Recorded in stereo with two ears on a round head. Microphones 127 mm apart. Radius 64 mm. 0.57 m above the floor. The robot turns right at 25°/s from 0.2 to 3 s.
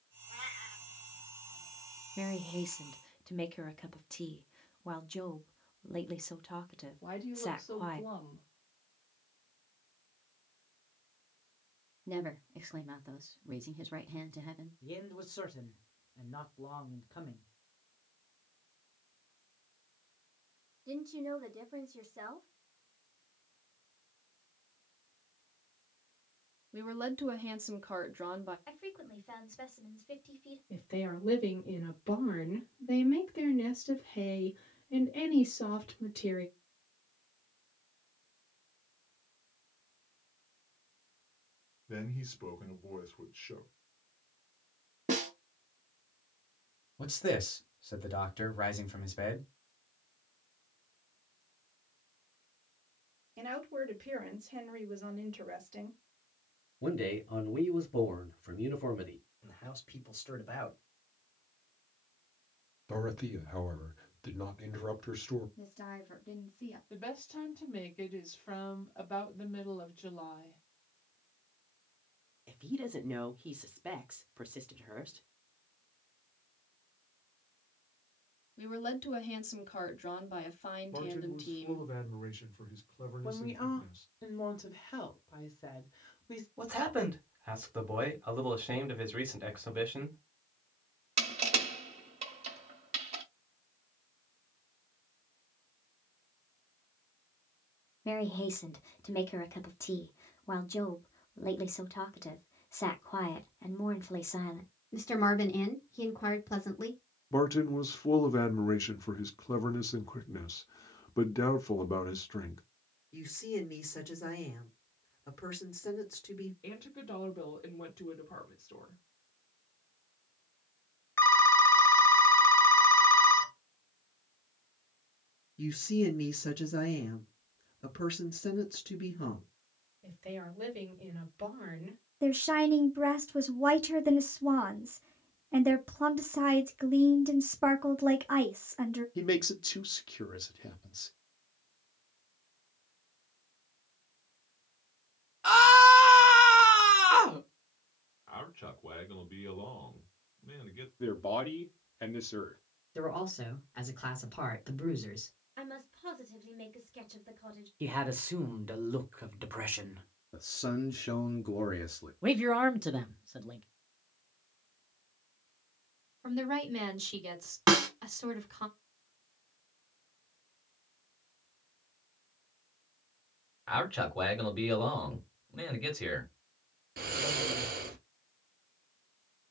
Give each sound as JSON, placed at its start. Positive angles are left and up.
{"t": 0.3, "sound": "a cat meowing", "side_deg": -45, "distance_m": 1.7}
{"t": 2.2, "sound": "a woman speaking", "side_deg": -5, "distance_m": 0.6}
{"t": 7.0, "sound": "a woman speaking", "side_deg": 25, "distance_m": 1.1}
{"t": 12.1, "sound": "a woman speaking", "side_deg": -15, "distance_m": 0.6}
{"t": 14.8, "sound": "a man speaking", "side_deg": 30, "distance_m": 0.8}
{"t": 20.9, "sound": "a woman speaking", "side_deg": -25, "distance_m": 0.9}
{"t": 26.7, "sound": "a woman speaking", "side_deg": -15, "distance_m": 0.6}
{"t": 28.7, "sound": "a woman speaking", "side_deg": 10, "distance_m": 1.9}
{"t": 30.7, "sound": "a woman speaking", "side_deg": 45, "distance_m": 1.4}
{"t": 41.9, "sound": "a man speaking", "side_deg": 10, "distance_m": 1.8}
{"t": 45.1, "sound": "a snare drum", "side_deg": -55, "distance_m": 1.0}
{"t": 47.0, "sound": "a man speaking", "side_deg": 35, "distance_m": 1.4}
{"t": 53.4, "sound": "a woman speaking", "side_deg": -55, "distance_m": 1.3}
{"t": 56.8, "sound": "a man speaking", "side_deg": 60, "distance_m": 2.0}
{"t": 59.4, "sound": "a man speaking", "side_deg": 20, "distance_m": 2.0}
{"t": 62.9, "sound": "a man speaking", "side_deg": 0, "distance_m": 0.9}
{"t": 65.6, "sound": "a woman speaking", "side_deg": 50, "distance_m": 2.0}
{"t": 66.9, "sound": "a woman speaking", "side_deg": 10, "distance_m": 1.5}
{"t": 72.5, "sound": "a woman speaking", "side_deg": -10, "distance_m": 0.8}
{"t": 78.6, "sound": "a woman speaking", "side_deg": 50, "distance_m": 1.0}
{"t": 80.9, "sound": "a man speaking", "side_deg": 30, "distance_m": 1.9}
{"t": 83.2, "sound": "a woman speaking", "side_deg": 25, "distance_m": 1.1}
{"t": 86.6, "sound": "a man speaking", "side_deg": -10, "distance_m": 1.4}
{"t": 91.2, "sound": "crushing", "side_deg": -50, "distance_m": 1.0}
{"t": 98.0, "sound": "a woman speaking", "side_deg": 20, "distance_m": 0.8}
{"t": 104.9, "sound": "a woman speaking", "side_deg": 20, "distance_m": 1.2}
{"t": 107.3, "sound": "a man speaking", "side_deg": 25, "distance_m": 0.6}
{"t": 113.1, "sound": "a woman speaking", "side_deg": 20, "distance_m": 2.0}
{"t": 116.6, "sound": "a woman speaking", "side_deg": 25, "distance_m": 1.7}
{"t": 121.2, "sound": "a phone ringing", "side_deg": 15, "distance_m": 0.6}
{"t": 125.6, "sound": "a woman speaking", "side_deg": 60, "distance_m": 2.0}
{"t": 130.0, "sound": "a woman speaking", "side_deg": -55, "distance_m": 1.9}
{"t": 132.2, "sound": "a woman speaking", "side_deg": -15, "distance_m": 0.7}
{"t": 139.2, "sound": "a man speaking", "side_deg": 30, "distance_m": 0.6}
{"t": 145.4, "sound": "a scream", "side_deg": -10, "distance_m": 0.8}
{"t": 148.3, "sound": "a man speaking", "side_deg": 25, "distance_m": 1.7}
{"t": 151.0, "sound": "a man speaking", "side_deg": 20, "distance_m": 0.6}
{"t": 152.9, "sound": "a man speaking", "side_deg": 10, "distance_m": 2.5}
{"t": 155.6, "sound": "a woman speaking", "side_deg": -50, "distance_m": 1.6}
{"t": 157.8, "sound": "a man speaking", "side_deg": -15, "distance_m": 0.9}
{"t": 160.3, "sound": "a man speaking", "side_deg": 25, "distance_m": 0.7}
{"t": 162.2, "sound": "a man speaking", "side_deg": -10, "distance_m": 0.6}
{"t": 166.2, "sound": "a woman speaking", "side_deg": -45, "distance_m": 1.5}
{"t": 167.7, "sound": "a snare drum", "side_deg": -25, "distance_m": 1.7}
{"t": 173.7, "sound": "a man speaking", "side_deg": 5, "distance_m": 1.7}
{"t": 177.0, "sound": "snoring", "side_deg": -75, "distance_m": 1.5}